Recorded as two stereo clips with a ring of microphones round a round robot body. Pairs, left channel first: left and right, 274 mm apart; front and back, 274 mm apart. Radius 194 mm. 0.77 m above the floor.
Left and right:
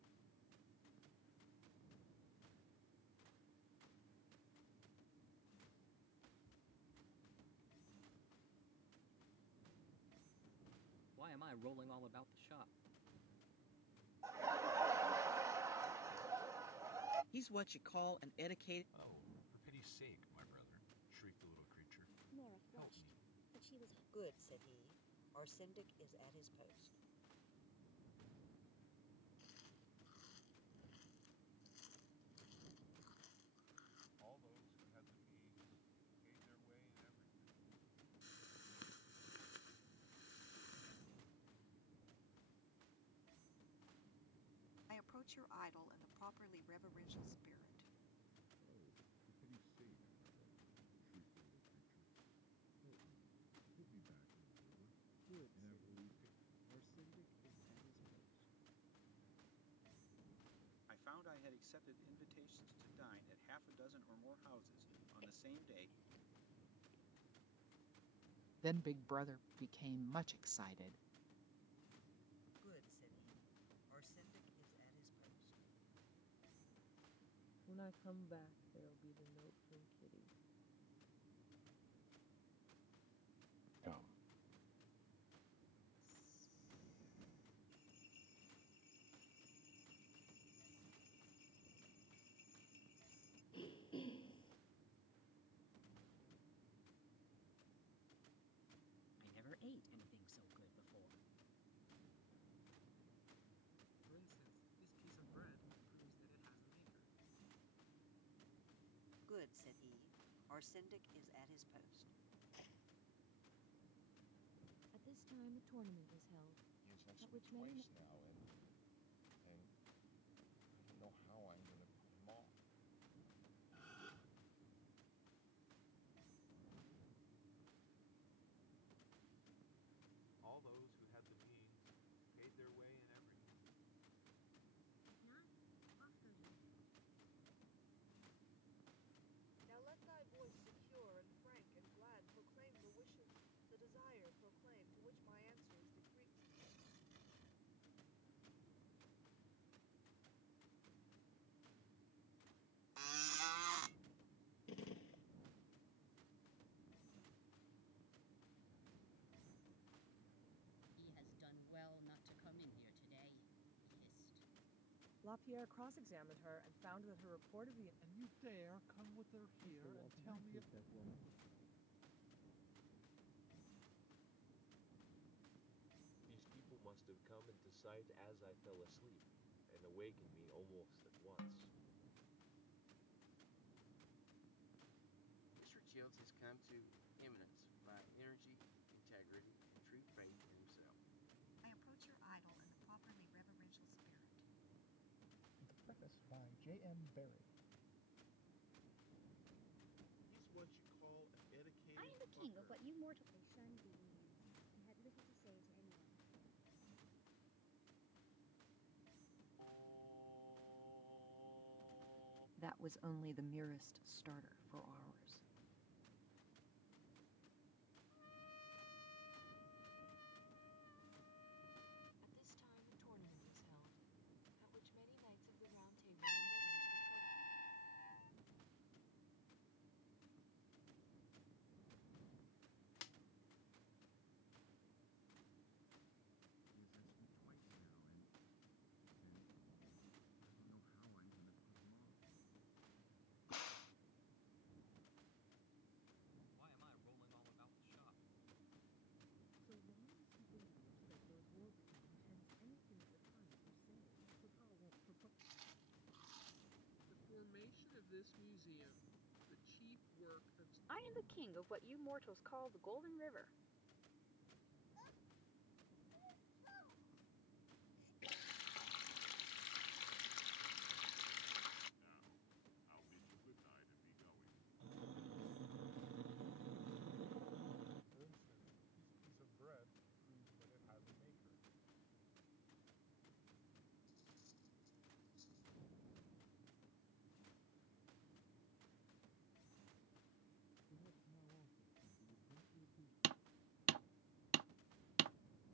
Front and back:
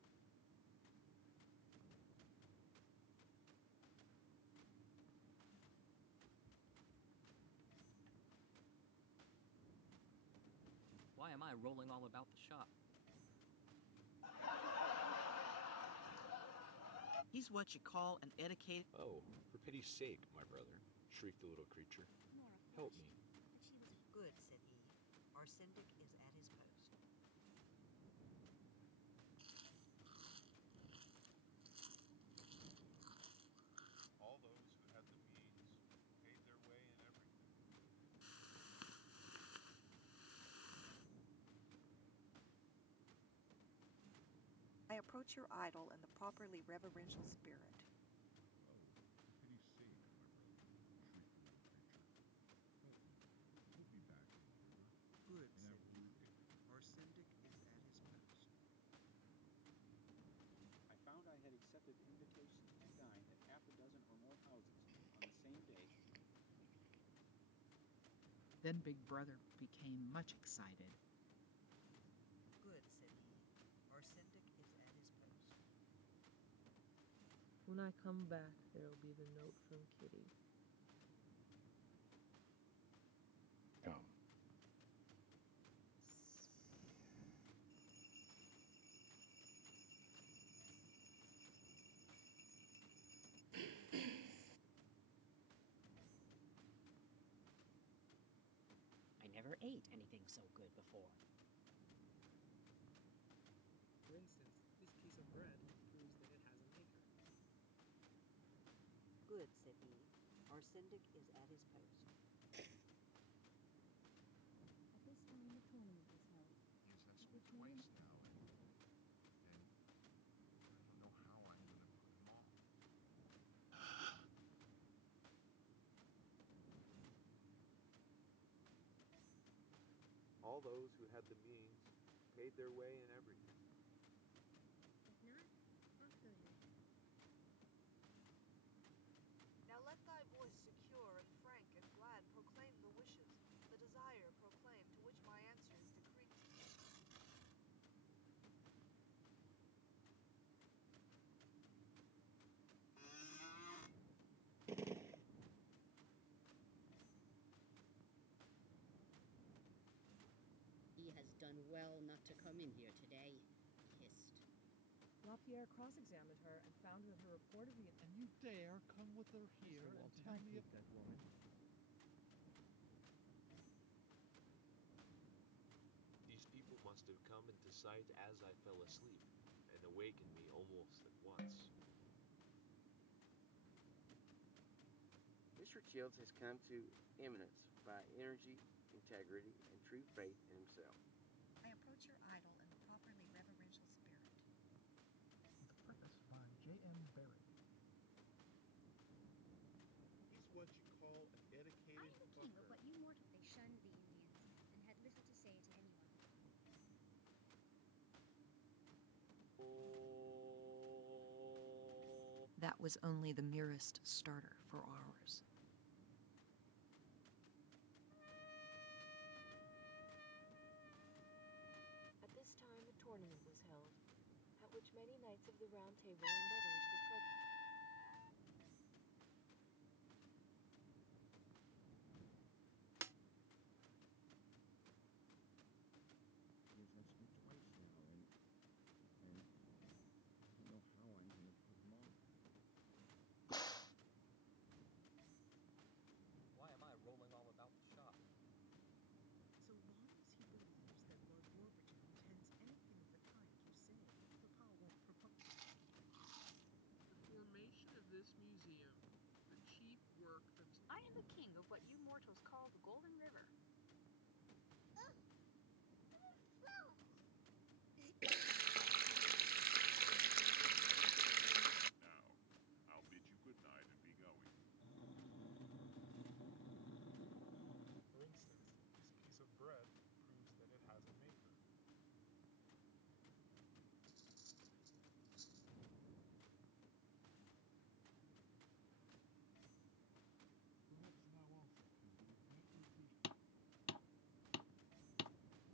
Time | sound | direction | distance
6.0 | running footsteps | 135° left | ?
11.2 | a man speaking | 145° right | ?
14.2 | laughter | 10° right | ?
17.3 | a man speaking | 35° left | ?
18.9 | a man speaking | 110° left | ?
22.3 | a woman speaking | 20° left | ?
24.1 | a woman speaking | 20° left | ?
29.4 | chewing | 110° left | ?
34.2 | a man speaking | straight behind | ?
38.2 | a whoosh | 40° left | ?
44.9 | a woman speaking | 85° left | ?
48.6 | a man speaking | 160° right | ?
55.3 | a woman speaking | 165° left | ?
60.9 | a man speaking | 70° right | ?
64.9 | chewing | 165° left | ?
68.6 | a woman speaking | 20° right | ?
72.6 | a woman speaking | 45° left | ?
77.7 | a woman speaking | 160° left | ?
83.8 | a man speaking | 145° right | ?
86.0 | whispering | 85° left | ?
87.7 | a bell | 80° left | ?
93.5 | throat clearing | 170° left | ?
99.2 | a woman speaking | 125° left | ?
104.1 | a man speaking | 60° left | ?
109.3 | a woman speaking | 105° right | ?
112.5 | a gunshot | 125° left | ?
114.9 | a woman speaking | 60° right | ?
116.8 | a man speaking | 20° left | ?
123.7 | a gasp | 175° left | ?
130.4 | a man speaking | 100° left | ?
135.1 | a woman speaking | 60° left | ?
139.7 | a woman speaking | 160° right | ?
146.4 | tearing paper | 160° right | ?
153.0 | a squeak | 75° right | ?
154.7 | a gunshot | 100° left | ?
161.0 | a woman speaking | 115° left | ?
165.2 | a woman speaking | 15° right | ?
168.0 | a man speaking | 160° right | ?
169.6 | a man speaking | 175° left | ?
176.3 | a man speaking | straight behind | ?
181.4 | a snare drum | 55° left | ?
185.6 | a man speaking | 95° left | ?
191.6 | a woman speaking | 50° left | ?
195.6 | a man speaking | 30° left | ?
200.3 | a man speaking | 50° left | ?
202.0 | a woman speaking | 30° right | ?
203.3 | a woman speaking | 175° left | ?
209.6 | singing | 125° left | ?
212.6 | a woman speaking | 170° right | ?
218.1 | a trumpet | 55° left | ?
222.2 | a woman speaking | 85° left | ?
226.2 | a trumpet | 30° left | ?
233.0 | a snare drum | 95° left | ?
236.7 | a man speaking | 70° left | ?
243.5 | a crack | 75° left | ?
246.6 | a man speaking | 75° left | ?
249.6 | a woman speaking | 175° left | ?
255.4 | chewing | 140° right | ?
257.1 | a woman speaking | 40° left | ?
260.9 | a woman speaking | 5° left | ?
265.0 | a child speaking | 135° left | ?
268.2 | a running tap | 115° left | ?
272.0 | a man speaking | 140° left | ?
274.8 | breathing | 55° right | ?
278.1 | a man speaking | 175° right | ?
284.1 | cutlery clinking | 145° left | ?
290.9 | a man speaking | 170° left | ?
293.2 | hammering | 50° right | ?